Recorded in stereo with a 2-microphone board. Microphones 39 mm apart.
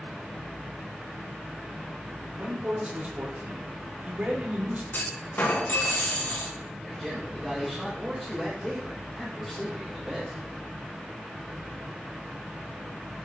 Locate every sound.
2.3 s a man speaking: 45° right (ahead or behind), 4 m; by 4.8 s 60° right (ahead or behind), 3 m
4.9 s a clunk: 60° left (ahead or behind), 1.8 m
6.8 s a man speaking: 5° right (ahead or behind), 4 m